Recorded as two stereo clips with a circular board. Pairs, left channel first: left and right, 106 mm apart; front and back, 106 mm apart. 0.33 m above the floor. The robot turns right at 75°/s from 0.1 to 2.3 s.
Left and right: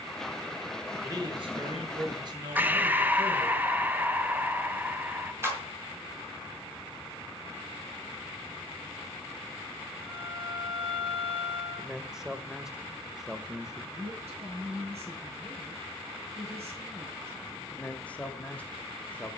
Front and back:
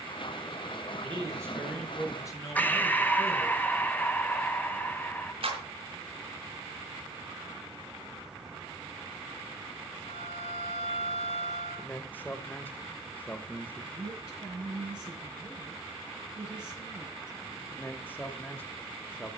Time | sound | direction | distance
1.0 | a man speaking | 150° right | 3 m
2.5 | breathing | 45° right | 0.8 m
5.4 | a clap | 155° right | 3.5 m
10.0 | a violin | 5° left | 2.5 m
11.8 | a man speaking | 20° right | 0.8 m
13.9 | a woman speaking | 100° right | 5 m
17.7 | a man speaking | 35° left | 1.3 m